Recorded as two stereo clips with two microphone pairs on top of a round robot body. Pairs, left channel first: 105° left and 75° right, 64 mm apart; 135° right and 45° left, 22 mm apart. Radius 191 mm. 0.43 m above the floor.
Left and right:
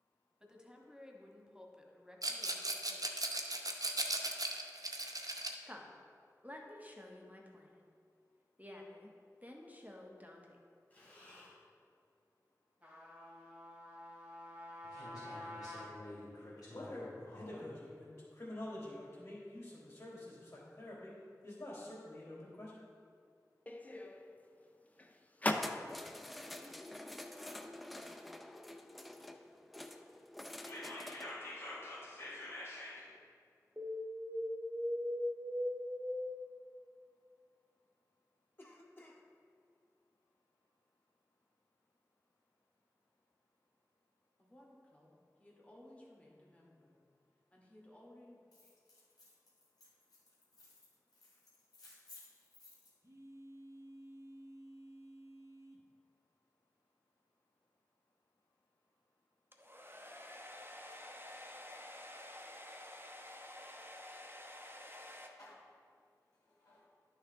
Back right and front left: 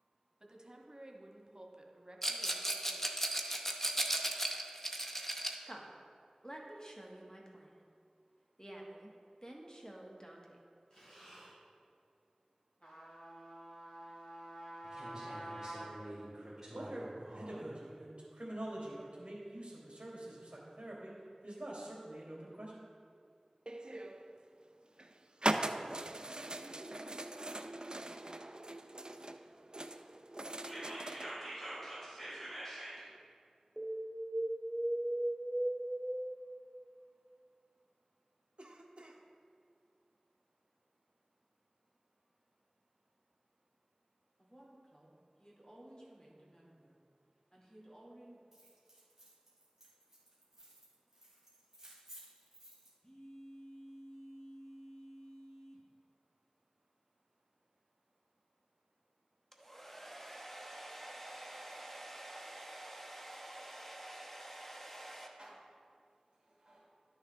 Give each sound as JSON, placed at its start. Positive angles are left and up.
{"t": 0.4, "sound": "a woman speaking", "azimuth_deg": 0, "distance_m": 1.4}
{"t": 2.2, "sound": "a rattle", "azimuth_deg": -65, "distance_m": 0.7}
{"t": 5.7, "sound": "a woman speaking", "azimuth_deg": -110, "distance_m": 1.5}
{"t": 10.9, "sound": "breathing", "azimuth_deg": 165, "distance_m": 3.0}
{"t": 12.8, "sound": "a trumpet", "azimuth_deg": -145, "distance_m": 3.0}
{"t": 14.8, "sound": "a woman speaking", "azimuth_deg": 110, "distance_m": 2.0}
{"t": 16.7, "sound": "a man speaking", "azimuth_deg": 65, "distance_m": 3.5}
{"t": 23.7, "sound": "a door slam", "azimuth_deg": 45, "distance_m": 0.7}
{"t": 25.6, "sound": "keys jangling", "azimuth_deg": 10, "distance_m": 0.6}
{"t": 30.6, "sound": "whispering", "azimuth_deg": 145, "distance_m": 2.5}
{"t": 33.8, "sound": "an alarm", "azimuth_deg": -75, "distance_m": 1.9}
{"t": 38.6, "sound": "a cough", "azimuth_deg": 50, "distance_m": 1.5}
{"t": 44.4, "sound": "a woman speaking", "azimuth_deg": 170, "distance_m": 2.0}
{"t": 48.5, "sound": "keys jangling", "azimuth_deg": 115, "distance_m": 2.5}
{"t": 53.0, "sound": "a phone buzzing", "azimuth_deg": -95, "distance_m": 1.5}
{"t": 59.5, "sound": "a hair dryer", "azimuth_deg": -60, "distance_m": 1.1}
{"t": 65.4, "sound": "dishes clattering", "azimuth_deg": 90, "distance_m": 3.0}